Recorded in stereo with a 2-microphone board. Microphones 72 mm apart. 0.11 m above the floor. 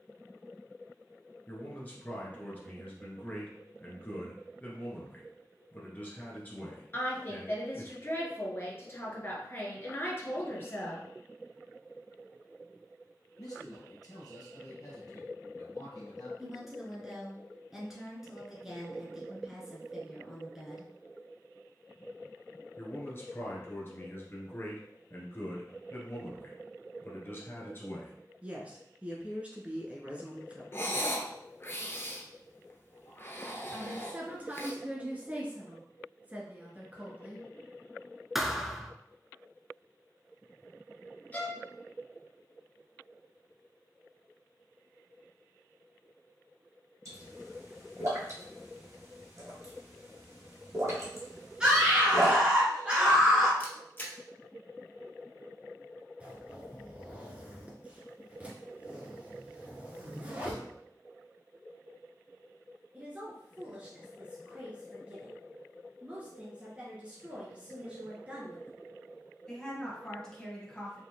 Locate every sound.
1.5 s a man speaking: 25° left (ahead or behind), 1.3 m
6.9 s a woman speaking: 30° left (ahead or behind), 1.4 m
13.4 s a man speaking: 60° left (ahead or behind), 2.5 m
16.4 s a woman speaking: 5° right (ahead or behind), 1.5 m
22.8 s a man speaking: 35° left (ahead or behind), 1.4 m
28.4 s a woman speaking: 20° right (ahead or behind), 1.0 m
30.7 s breathing: 35° left (ahead or behind), 0.8 m
33.7 s a woman speaking: 20° right (ahead or behind), 1.3 m
38.4 s a thud: 5° right (ahead or behind), 0.5 m
41.3 s a violin: 25° left (ahead or behind), 1.2 m
47.0 s a pop: 45° right (ahead or behind), 2.5 m
51.6 s a scream: 15° right (ahead or behind), 1.4 m
53.6 s a camera shutter: 25° left (ahead or behind), 1.0 m
56.2 s a zipper: 20° right (ahead or behind), 1.7 m
62.9 s a woman speaking: 15° right (ahead or behind), 1.2 m
69.5 s a woman speaking: 10° left (ahead or behind), 1.9 m